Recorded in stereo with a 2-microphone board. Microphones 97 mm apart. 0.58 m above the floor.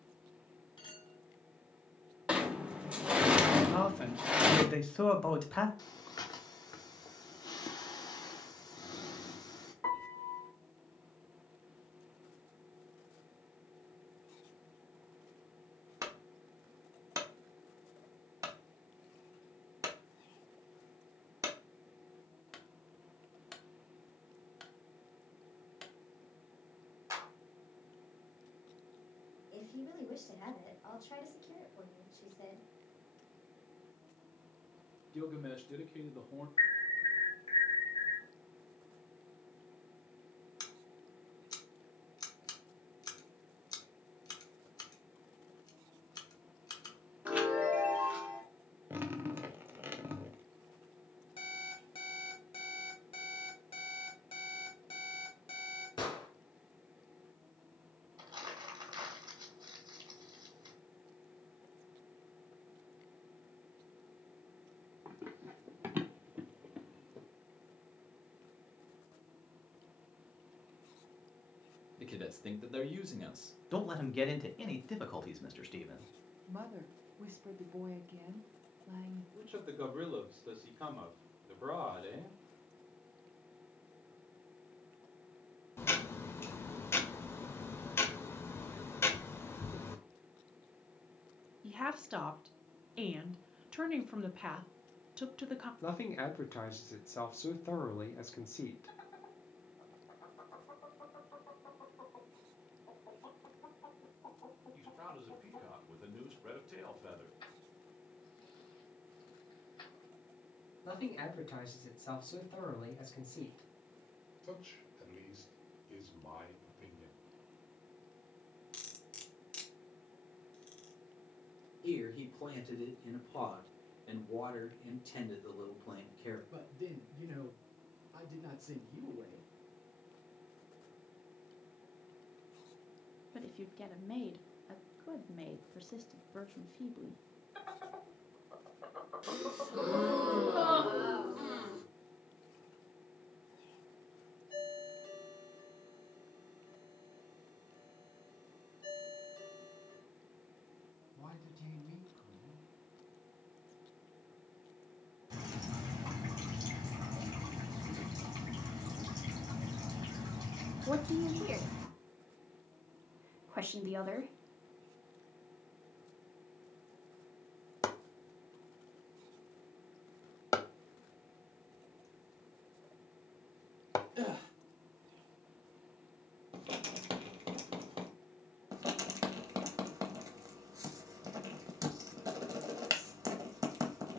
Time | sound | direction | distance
0.8 | a clink | 55° left (ahead or behind) | 2.5 m
2.3 | a sliding door | 10° right (ahead or behind) | 0.7 m
3.6 | a man speaking | 10° left (ahead or behind) | 1.0 m
5.8 | breathing | 45° left (ahead or behind) | 0.6 m
9.8 | a piano | 25° left (ahead or behind) | 0.8 m
16.0 | a clunk | 35° right (ahead or behind) | 0.9 m
22.5 | a clunk | 5° left (ahead or behind) | 0.8 m
27.1 | a clap | 35° right (ahead or behind) | 1.3 m
29.5 | a woman speaking | 40° left (ahead or behind) | 2 m
35.1 | a man speaking | 10° left (ahead or behind) | 0.6 m
36.6 | an alarm | 75° left (ahead or behind) | 1.9 m
40.6 | scissors | 40° left (ahead or behind) | 1.0 m
47.2 | a chime | 15° right (ahead or behind) | 1.4 m
48.9 | dripping | 20° right (ahead or behind) | 0.5 m
51.4 | an alarm clock | 70° left (ahead or behind) | 1.0 m
56.0 | an explosion | 55° left (ahead or behind) | 2 m
58.2 | crumpling | 50° right (ahead or behind) | 1.5 m
65.0 | running footsteps | 25° right (ahead or behind) | 1.2 m
72.0 | a man speaking | 10° right (ahead or behind) | 0.8 m
73.7 | a man speaking | 5° left (ahead or behind) | 0.8 m
76.5 | a woman speaking | 25° right (ahead or behind) | 0.7 m
79.3 | a man speaking | 20° right (ahead or behind) | 1.2 m
85.8 | ticking | 25° left (ahead or behind) | 0.6 m
91.6 | a woman speaking | 10° right (ahead or behind) | 0.6 m
95.8 | a man speaking | 25° left (ahead or behind) | 0.7 m
98.9 | laughter | 35° left (ahead or behind) | 2 m
104.7 | a man speaking | 5° right (ahead or behind) | 2 m
107.4 | keys jangling | 55° left (ahead or behind) | 2 m
110.8 | a man speaking | 50° left (ahead or behind) | 2.5 m
114.4 | a man speaking | 5° left (ahead or behind) | 2 m
118.7 | cutlery clinking | 10° left (ahead or behind) | 0.9 m
121.8 | a man speaking | 65° left (ahead or behind) | 1.7 m
126.5 | a man speaking | 35° right (ahead or behind) | 1.4 m
133.3 | a woman speaking | 5° left (ahead or behind) | 0.6 m
137.6 | laughter | 10° right (ahead or behind) | 1.3 m
139.2 | a gasp | 10° right (ahead or behind) | 1.5 m
144.5 | a ringtone | 50° left (ahead or behind) | 2.5 m
151.2 | a man speaking | 45° left (ahead or behind) | 2.5 m
155.3 | dripping | 45° right (ahead or behind) | 1.9 m
160.9 | a woman speaking | 25° right (ahead or behind) | 0.7 m
167.8 | chopping | 35° left (ahead or behind) | 0.5 m
174.2 | a gasp | 55° right (ahead or behind) | 0.9 m
176.5 | writing | 70° right (ahead or behind) | 1.1 m
178.7 | writing | 40° right (ahead or behind) | 0.7 m